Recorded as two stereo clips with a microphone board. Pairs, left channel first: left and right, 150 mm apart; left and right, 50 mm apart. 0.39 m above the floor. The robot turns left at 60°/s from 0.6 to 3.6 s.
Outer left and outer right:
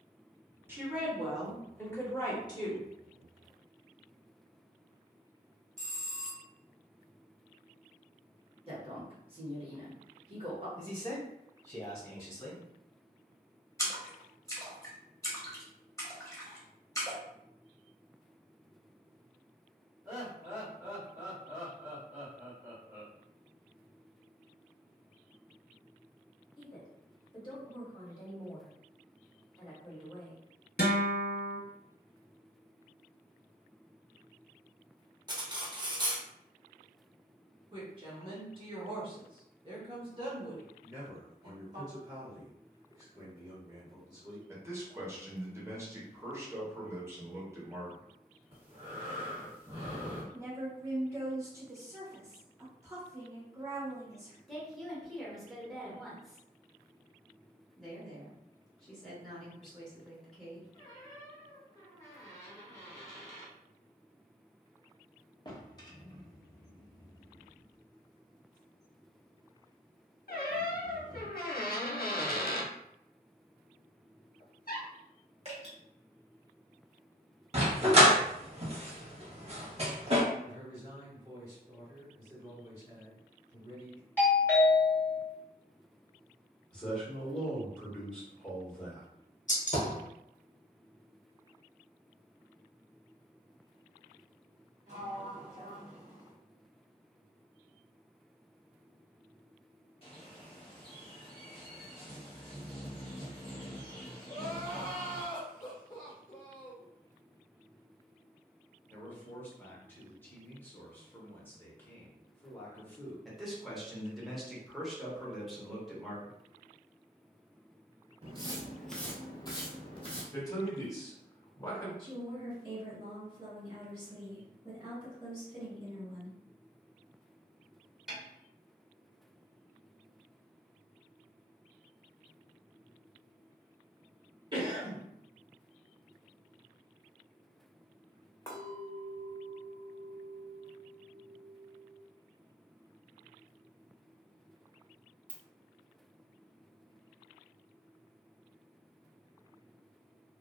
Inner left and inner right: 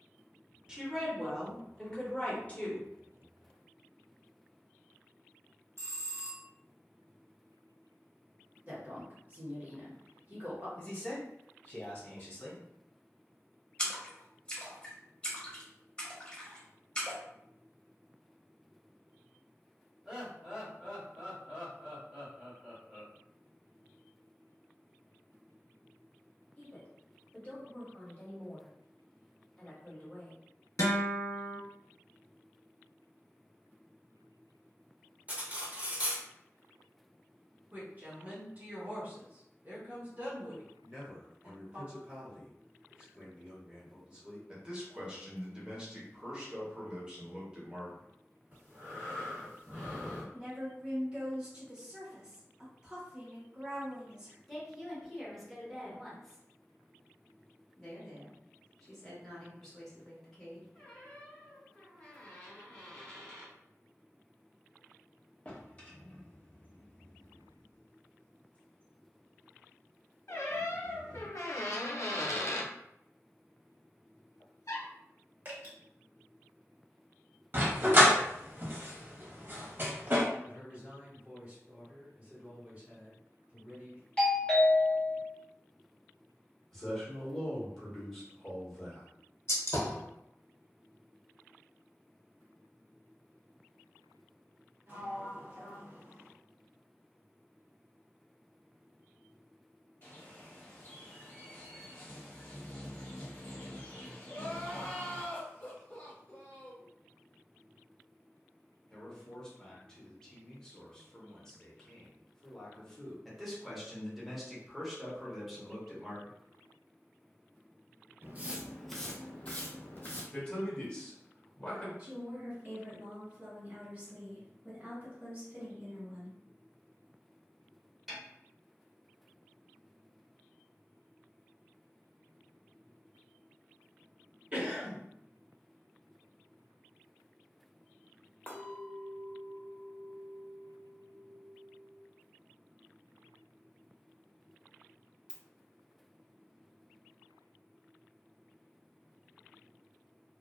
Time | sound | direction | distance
0.7 | a woman speaking | 15° right (ahead or behind) | 0.8 m
5.8 | a bell | 55° right (ahead or behind) | 0.6 m
8.7 | a woman speaking | 35° right (ahead or behind) | 1.0 m
10.8 | a man speaking | 25° left (ahead or behind) | 1.4 m
13.8 | a splash | 20° left (ahead or behind) | 0.7 m
20.1 | laughter | 15° right (ahead or behind) | 1.3 m
26.6 | a woman speaking | 30° left (ahead or behind) | 1.1 m
30.8 | a guitar | 80° left | 0.7 m
35.3 | cutlery clinking | 25° right (ahead or behind) | 0.6 m
37.7 | a woman speaking | 30° right (ahead or behind) | 0.9 m
40.8 | a man speaking | 25° right (ahead or behind) | 1.1 m
44.5 | a man speaking | 15° right (ahead or behind) | 0.9 m
48.5 | breathing | 35° right (ahead or behind) | 1.5 m
50.3 | a woman speaking | 15° right (ahead or behind) | 0.8 m
54.5 | a woman speaking | centre (ahead or behind) | 0.9 m
57.8 | a woman speaking | 5° left (ahead or behind) | 0.9 m
60.8 | a squeak | 20° left (ahead or behind) | 0.7 m
65.5 | a drawer | 25° left (ahead or behind) | 0.6 m
70.3 | a squeak | 70° left (ahead or behind) | 0.5 m
75.5 | dripping | 40° right (ahead or behind) | 1.2 m
77.5 | a dog barking | 40° right (ahead or behind) | 0.6 m
80.4 | a man speaking | 25° right (ahead or behind) | 1.9 m
84.2 | a doorbell | 15° left (ahead or behind) | 1.3 m
86.7 | a man speaking | 5° left (ahead or behind) | 1.2 m
89.5 | a gunshot | 50° left (ahead or behind) | 0.7 m
94.9 | a sliding door | 40° right (ahead or behind) | 1.3 m
100.0 | a bird | 35° left (ahead or behind) | 1.0 m
104.3 | crying | 25° left (ahead or behind) | 0.8 m
108.9 | a man speaking | 15° left (ahead or behind) | 0.8 m
113.2 | a man speaking | centre (ahead or behind) | 0.8 m
118.2 | footsteps | 40° right (ahead or behind) | 0.5 m
120.3 | a man speaking | 20° left (ahead or behind) | 1.1 m
122.0 | a woman speaking | 30° right (ahead or behind) | 1.7 m
128.1 | a snare drum | centre (ahead or behind) | 1.2 m
134.5 | a cough | 30° right (ahead or behind) | 1.2 m
138.5 | a clink | 20° left (ahead or behind) | 0.7 m
145.3 | a ringtone | 10° right (ahead or behind) | 0.8 m